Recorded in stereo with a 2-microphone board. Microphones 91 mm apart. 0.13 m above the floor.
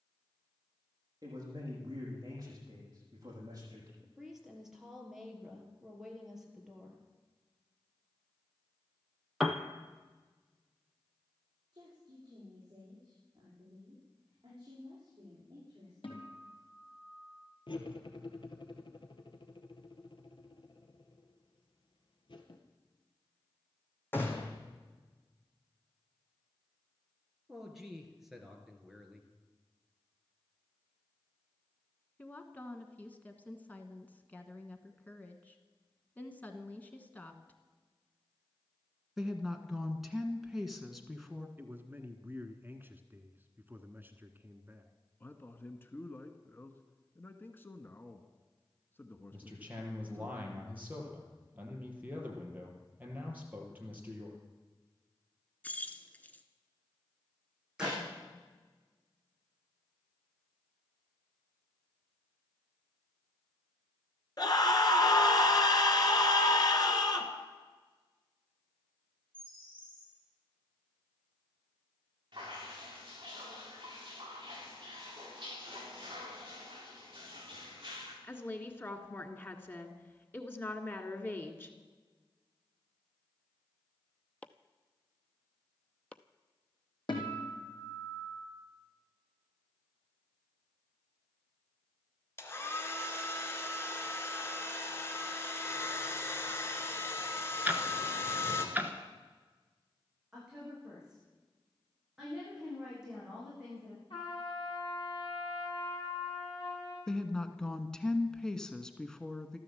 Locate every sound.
1.2 s a man speaking: 40° right (ahead or behind), 6 m
4.0 s a woman speaking: 5° right (ahead or behind), 3.5 m
9.4 s a piano: 5° right (ahead or behind), 1.2 m
11.7 s a woman speaking: 50° right (ahead or behind), 7 m
16.0 s a guitar: 70° left (ahead or behind), 3.5 m
17.7 s cutlery clinking: 65° left (ahead or behind), 1.8 m
24.1 s a gunshot: 25° left (ahead or behind), 3 m
27.5 s a man speaking: 5° right (ahead or behind), 2.5 m
32.2 s a woman speaking: 15° left (ahead or behind), 1.3 m
39.2 s a woman speaking: 5° right (ahead or behind), 1.4 m
41.6 s a man speaking: 25° right (ahead or behind), 1.2 m
45.2 s a man speaking: 25° left (ahead or behind), 1.2 m
49.3 s a man speaking: 20° right (ahead or behind), 3.5 m
55.6 s keys jangling: 15° left (ahead or behind), 0.9 m
57.8 s a clap: 10° right (ahead or behind), 7 m
64.4 s a scream: 45° left (ahead or behind), 1.7 m
69.3 s a bird: 65° right (ahead or behind), 8.5 m
72.3 s dripping: 50° right (ahead or behind), 8.5 m
78.2 s a woman speaking: 25° left (ahead or behind), 1.6 m
84.4 s chopping: 15° left (ahead or behind), 0.7 m
87.1 s a guitar: 55° left (ahead or behind), 3.5 m
92.4 s a hair dryer: 30° left (ahead or behind), 1.6 m
97.7 s ticking: 20° right (ahead or behind), 1.3 m
100.3 s a woman speaking: 5° right (ahead or behind), 8.5 m
104.1 s a trumpet: 55° left (ahead or behind), 6.5 m
107.1 s a woman speaking: 5° left (ahead or behind), 1.0 m